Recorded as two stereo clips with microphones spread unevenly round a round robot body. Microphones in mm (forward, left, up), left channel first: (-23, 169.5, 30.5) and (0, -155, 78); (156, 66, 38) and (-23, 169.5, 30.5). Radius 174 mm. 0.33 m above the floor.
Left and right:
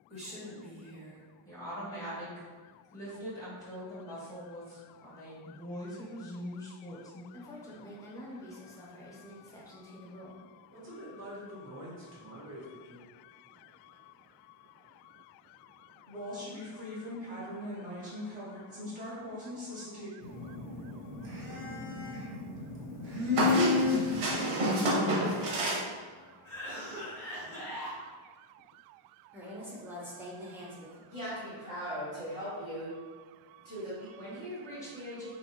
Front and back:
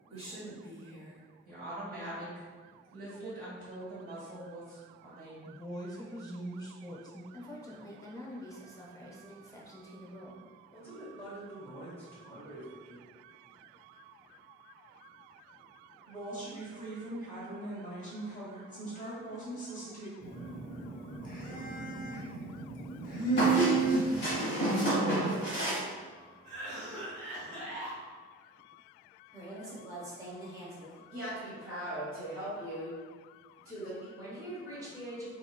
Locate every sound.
0.1 s a woman speaking: 160° right, 1.6 m
1.4 s a woman speaking: 160° left, 1.7 m
5.5 s a woman speaking: 35° left, 1.0 m
7.3 s a woman speaking: 35° left, 1.0 m
10.7 s a man speaking: 110° right, 1.1 m
16.1 s a woman speaking: 25° right, 1.5 m
20.2 s a phone buzzing: 40° right, 0.8 m
23.4 s a squeak: 80° right, 0.8 m
26.4 s a cough: 160° left, 1.7 m
29.3 s a woman speaking: straight behind, 0.9 m
31.1 s a woman speaking: 165° right, 1.7 m
34.2 s a man speaking: 125° left, 1.0 m